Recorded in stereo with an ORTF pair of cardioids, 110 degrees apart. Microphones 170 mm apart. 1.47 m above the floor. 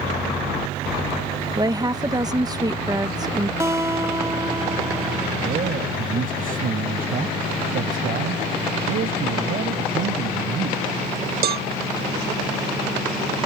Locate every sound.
1.6 s a woman speaking: 20° right
3.6 s a guitar: 15° right
5.4 s a man speaking: 55° right
11.4 s a cowbell: 65° right